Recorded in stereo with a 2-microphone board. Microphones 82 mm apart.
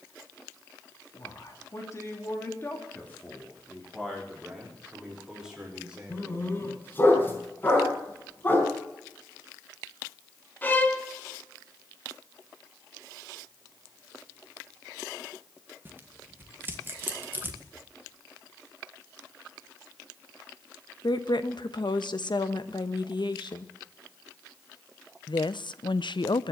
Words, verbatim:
What did he want a doctor for? Inquired the rat, coming closer and examining. Great Britain proposed a settlement by mediation. This, when she opened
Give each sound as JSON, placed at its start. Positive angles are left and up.
{"t": 1.1, "sound": "a man speaking", "side_deg": 55, "distance_m": 3.5}
{"t": 6.1, "sound": "a dog barking", "side_deg": 25, "distance_m": 4.0}
{"t": 10.6, "sound": "a violin", "side_deg": 25, "distance_m": 1.5}
{"t": 15.8, "sound": "tearing paper", "side_deg": -25, "distance_m": 1.6}
{"t": 21.0, "sound": "a woman speaking", "side_deg": 70, "distance_m": 1.1}
{"t": 25.3, "sound": "a woman speaking", "side_deg": 80, "distance_m": 0.6}